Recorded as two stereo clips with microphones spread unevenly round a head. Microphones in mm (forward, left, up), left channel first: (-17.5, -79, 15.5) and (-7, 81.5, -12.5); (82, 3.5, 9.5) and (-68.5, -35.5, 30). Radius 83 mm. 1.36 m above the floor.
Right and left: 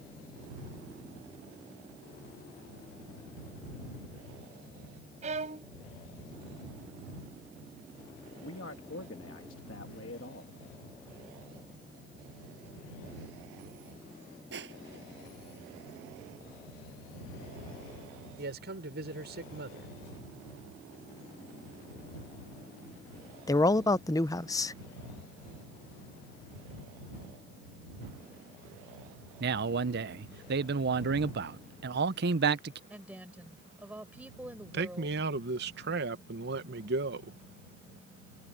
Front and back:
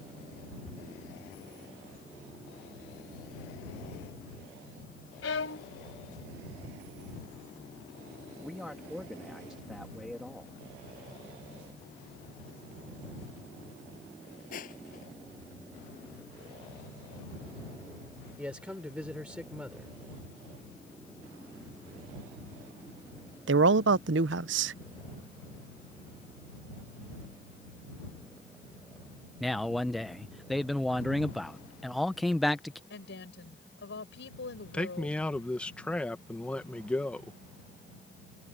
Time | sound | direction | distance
5.2 | a violin | 35° left | ?
8.4 | a man speaking | 80° right | ?
14.5 | crushing | 60° left | ?
18.4 | a man speaking | 115° left | ?
23.5 | a man speaking | 160° right | ?
29.4 | a man speaking | 105° left | ?
32.9 | a woman speaking | 5° left | ?
34.7 | a man speaking | 95° left | ?